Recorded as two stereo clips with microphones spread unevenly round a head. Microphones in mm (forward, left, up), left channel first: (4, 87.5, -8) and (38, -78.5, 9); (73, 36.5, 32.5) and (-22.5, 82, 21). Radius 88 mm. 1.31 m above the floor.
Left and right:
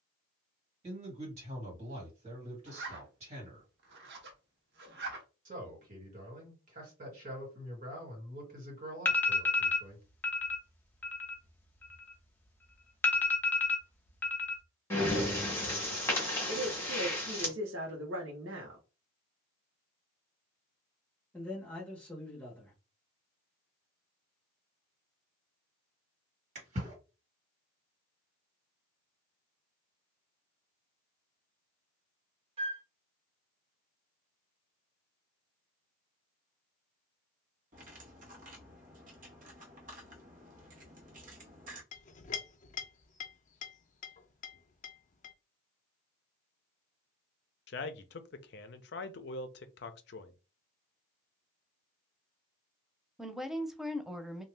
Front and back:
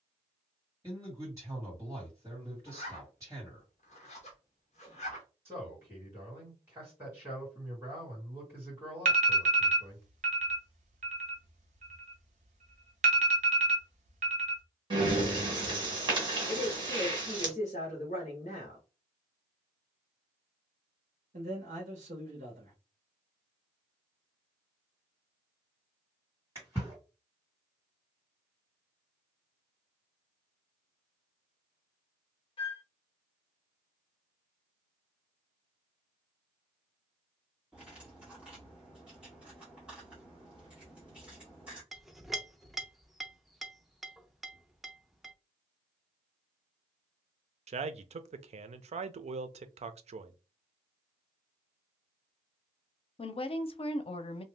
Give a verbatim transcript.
In the good town of Blythe there lived a stout tanner. So, Katie darling, cast that shadow from your brow and look as a girl ought to look, wink wink. It is clear Peters is out of the running now. And then either saluted other. Shaggy took the can and tried to oil Tick-Tock's joint. When weddings were in order,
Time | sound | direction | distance
0.8 | a man speaking | 135° right | 1.9 m
2.7 | a zipper | 70° right | 0.9 m
5.5 | a man speaking | 130° right | 1.9 m
9.1 | an alarm | 175° right | 0.5 m
14.9 | breathing | 175° left | 1.3 m
16.5 | a woman speaking | 70° right | 0.8 m
21.3 | a man speaking | 175° right | 1.2 m
26.6 | a splash | 135° right | 1.9 m
32.6 | a flute | 40° right | 0.7 m
37.7 | cutlery clinking | 120° right | 1.0 m
41.9 | a clink | 65° left | 0.5 m
47.7 | a man speaking | 135° left | 0.5 m
53.2 | a woman speaking | 10° left | 0.6 m